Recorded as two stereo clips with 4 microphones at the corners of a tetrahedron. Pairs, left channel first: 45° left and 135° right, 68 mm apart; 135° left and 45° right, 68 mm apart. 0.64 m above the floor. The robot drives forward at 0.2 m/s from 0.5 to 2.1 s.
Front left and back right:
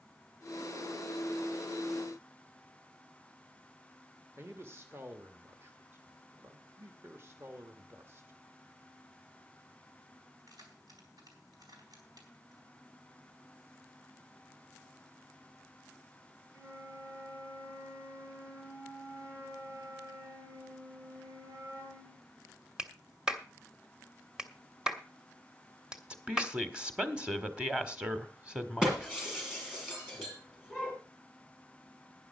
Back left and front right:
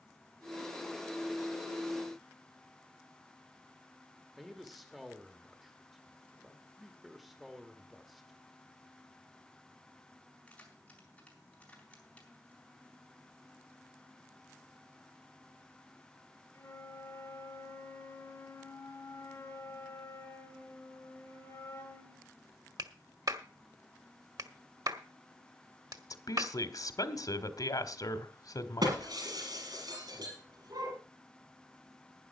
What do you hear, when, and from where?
4.4 s a man speaking: 130° right, 1.2 m
10.5 s keys jangling: 155° right, 4 m
16.5 s a flute: 175° right, 3 m
22.8 s a clap: 55° right, 1.2 m
26.1 s a woman speaking: 150° left, 1.6 m
28.8 s breaking glass: 50° right, 5.5 m